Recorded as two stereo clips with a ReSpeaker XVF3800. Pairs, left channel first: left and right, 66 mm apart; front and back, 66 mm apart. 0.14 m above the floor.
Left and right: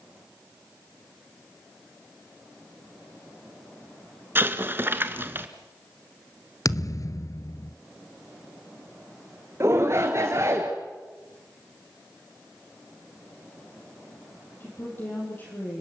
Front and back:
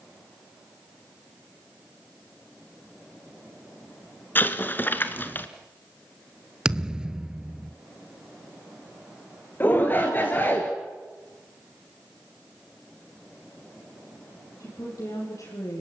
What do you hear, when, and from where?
4.3 s an explosion: 45° right, 1.4 m
6.7 s a thud: 105° left, 0.8 m
9.6 s a shout: 55° right, 2 m
14.6 s a woman speaking: 35° left, 6 m